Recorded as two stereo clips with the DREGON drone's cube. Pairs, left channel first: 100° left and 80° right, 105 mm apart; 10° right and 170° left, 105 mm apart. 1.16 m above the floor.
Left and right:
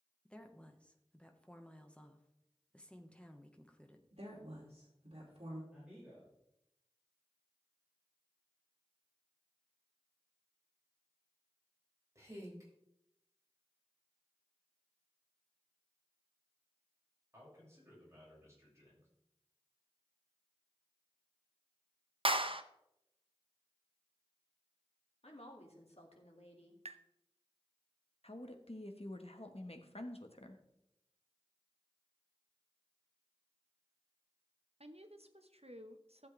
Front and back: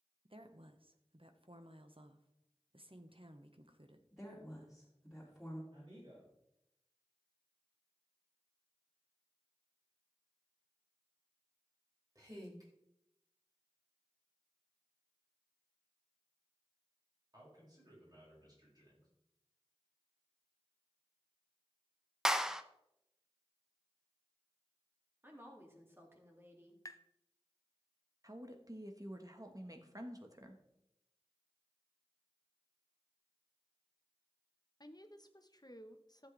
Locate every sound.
0.2 s a woman speaking: 175° left, 1.1 m
4.1 s a woman speaking: 100° right, 2.5 m
5.7 s a man speaking: 155° right, 5.5 m
12.2 s a woman speaking: 140° right, 4.5 m
17.3 s a man speaking: 140° right, 5.5 m
22.2 s a clap: 105° right, 0.6 m
25.2 s a woman speaking: 100° left, 2 m
26.9 s tapping: 70° right, 0.6 m
28.2 s a woman speaking: 115° left, 1.2 m
34.8 s a woman speaking: 65° right, 0.9 m